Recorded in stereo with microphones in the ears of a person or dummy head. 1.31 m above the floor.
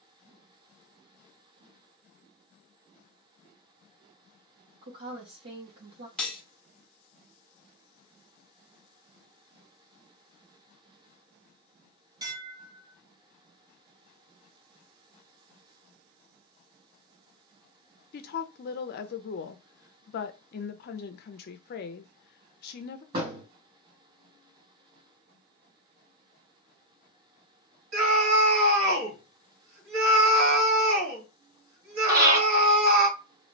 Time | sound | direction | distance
4.8 | a woman speaking | 55° right (ahead or behind) | 1.4 m
6.2 | cutlery clinking | 5° left (ahead or behind) | 1.0 m
12.2 | dishes clattering | 20° right (ahead or behind) | 1.1 m
18.1 | a woman speaking | 50° left (ahead or behind) | 0.6 m
23.1 | a thud | 35° right (ahead or behind) | 2.5 m
27.9 | a scream | 80° right | 2.5 m
32.1 | breathing | 20° right (ahead or behind) | 0.9 m